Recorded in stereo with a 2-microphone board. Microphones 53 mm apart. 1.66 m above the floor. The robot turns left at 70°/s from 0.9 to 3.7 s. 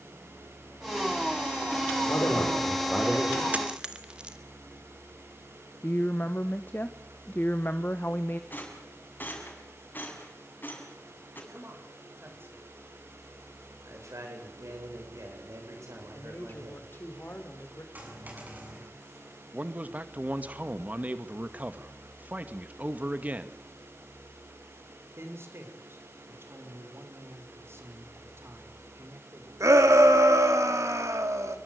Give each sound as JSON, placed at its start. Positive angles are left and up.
{"t": 2.1, "sound": "a man speaking", "azimuth_deg": 65, "distance_m": 6.0}
{"t": 3.5, "sound": "a dropped coin", "side_deg": -25, "distance_m": 1.7}
{"t": 5.8, "sound": "a woman speaking", "side_deg": 35, "distance_m": 1.4}
{"t": 8.5, "sound": "a rattle", "side_deg": 35, "distance_m": 7.0}
{"t": 11.5, "sound": "a man speaking", "side_deg": -45, "distance_m": 8.5}
{"t": 13.8, "sound": "a man speaking", "side_deg": -65, "distance_m": 8.0}
{"t": 16.1, "sound": "a woman speaking", "side_deg": 45, "distance_m": 5.0}
{"t": 17.9, "sound": "a dropped coin", "side_deg": -30, "distance_m": 7.5}
{"t": 19.5, "sound": "a man speaking", "side_deg": -30, "distance_m": 1.9}
{"t": 25.2, "sound": "a man speaking", "side_deg": -50, "distance_m": 6.0}
{"t": 29.6, "sound": "a shout", "side_deg": -70, "distance_m": 4.5}